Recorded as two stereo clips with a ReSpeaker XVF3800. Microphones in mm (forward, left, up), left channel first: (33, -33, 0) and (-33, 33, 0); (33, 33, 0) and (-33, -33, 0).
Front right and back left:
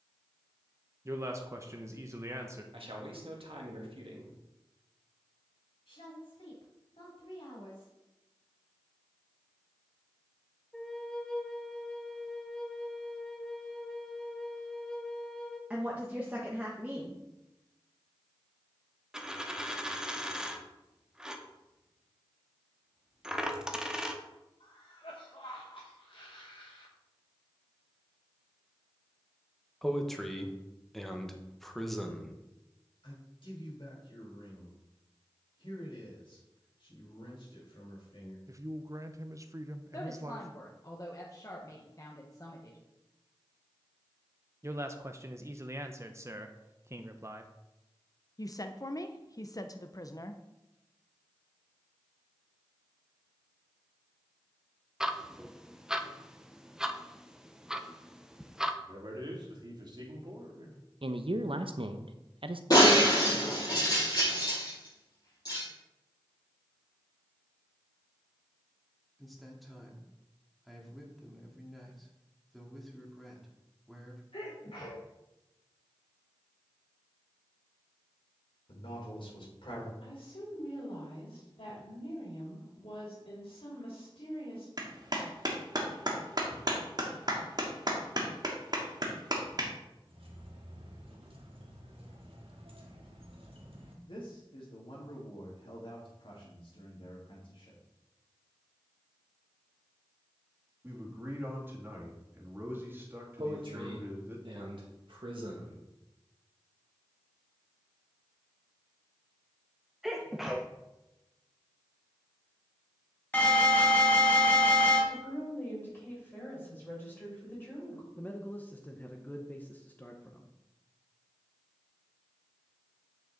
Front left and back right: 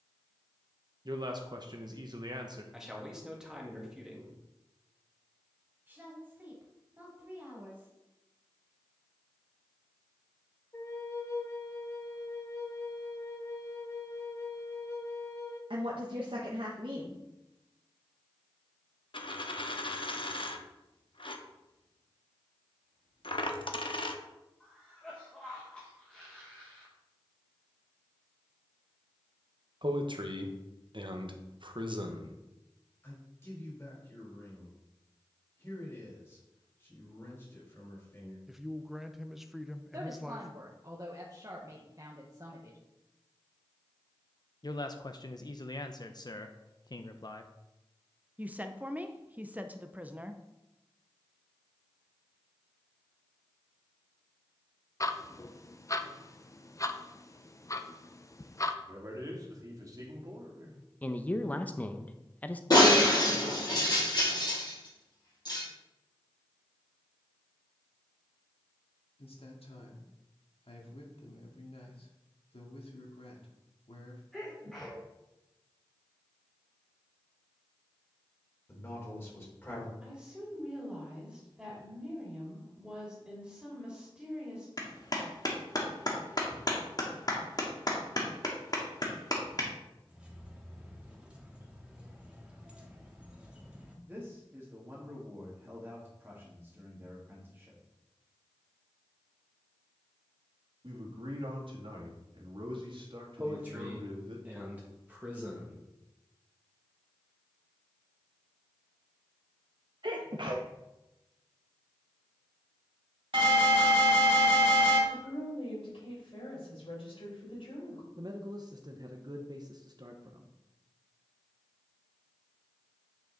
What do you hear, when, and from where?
1.1 s a man speaking: 170° right, 0.7 m
2.7 s a man speaking: 140° left, 1.7 m
5.9 s a woman speaking: 65° right, 2.5 m
10.7 s a flute: 35° left, 0.9 m
15.7 s a woman speaking: 150° right, 1.1 m
19.1 s a dropped coin: 55° left, 0.8 m
24.6 s a cough: 35° right, 1.2 m
29.8 s a man speaking: 135° right, 1.0 m
33.0 s a man speaking: 20° right, 4.5 m
38.5 s a man speaking: 140° left, 0.6 m
39.9 s a woman speaking: 90° right, 1.0 m
44.6 s a man speaking: 80° left, 0.5 m
48.4 s a woman speaking: 70° right, 0.5 m
55.0 s ticking: 55° left, 0.6 m
58.9 s a man speaking: 175° left, 2.0 m
61.0 s a man speaking: 120° left, 0.6 m
62.7 s breaking glass: straight ahead, 4.5 m
69.2 s a man speaking: 45° left, 1.9 m
74.3 s a sneeze: 40° right, 3 m
78.7 s a man speaking: 20° right, 3 m
80.0 s a woman speaking: 50° right, 3 m
84.8 s a clap: 90° left, 1.4 m
90.1 s keys jangling: 145° left, 1.5 m
94.0 s a man speaking: 65° right, 1.7 m
100.8 s a man speaking: 160° right, 1.9 m
103.4 s a man speaking: 155° left, 1.3 m
110.0 s a sneeze: 140° right, 0.7 m
113.3 s an alarm: 120° right, 3.5 m
115.1 s a woman speaking: 20° left, 4 m
118.2 s a man speaking: 110° right, 0.7 m